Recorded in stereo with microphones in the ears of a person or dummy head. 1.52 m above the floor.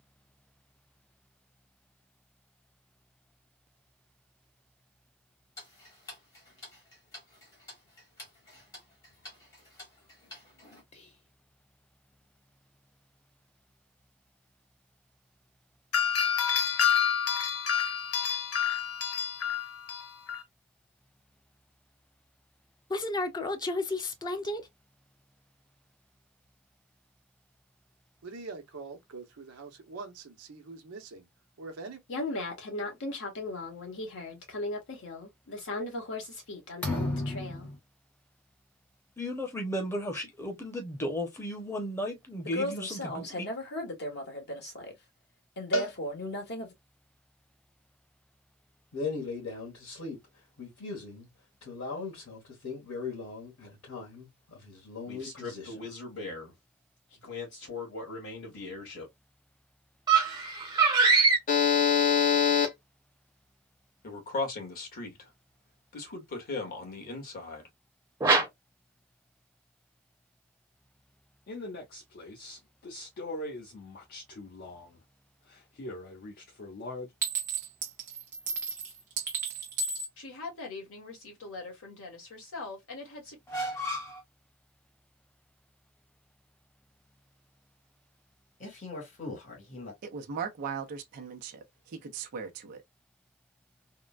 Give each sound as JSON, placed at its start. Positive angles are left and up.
{"t": 5.6, "sound": "ticking", "side_deg": 20, "distance_m": 1.4}
{"t": 10.9, "sound": "whispering", "side_deg": 35, "distance_m": 0.9}
{"t": 15.9, "sound": "a doorbell", "side_deg": 70, "distance_m": 0.6}
{"t": 22.9, "sound": "a woman speaking", "side_deg": 25, "distance_m": 0.7}
{"t": 28.2, "sound": "a man speaking", "side_deg": -75, "distance_m": 0.9}
{"t": 32.1, "sound": "a woman speaking", "side_deg": 75, "distance_m": 1.5}
{"t": 36.8, "sound": "a thud", "side_deg": 5, "distance_m": 0.8}
{"t": 39.2, "sound": "a man speaking", "side_deg": 15, "distance_m": 0.9}
{"t": 42.5, "sound": "a woman speaking", "side_deg": 60, "distance_m": 1.6}
{"t": 45.7, "sound": "a cowbell", "side_deg": 80, "distance_m": 0.9}
{"t": 48.9, "sound": "a man speaking", "side_deg": 80, "distance_m": 1.7}
{"t": 55.1, "sound": "a man speaking", "side_deg": 90, "distance_m": 1.8}
{"t": 60.1, "sound": "a scream", "side_deg": -25, "distance_m": 1.2}
{"t": 61.5, "sound": "a buzzer", "side_deg": 45, "distance_m": 1.1}
{"t": 64.0, "sound": "a man speaking", "side_deg": 50, "distance_m": 1.7}
{"t": 68.2, "sound": "a whoosh", "side_deg": -20, "distance_m": 0.7}
{"t": 71.5, "sound": "a man speaking", "side_deg": 55, "distance_m": 1.0}
{"t": 77.2, "sound": "a clink", "side_deg": -15, "distance_m": 0.6}
{"t": 80.2, "sound": "a woman speaking", "side_deg": 80, "distance_m": 1.6}
{"t": 83.5, "sound": "a squeak", "side_deg": 10, "distance_m": 0.7}
{"t": 88.6, "sound": "a man speaking", "side_deg": 45, "distance_m": 2.0}
{"t": 90.0, "sound": "a woman speaking", "side_deg": -50, "distance_m": 0.7}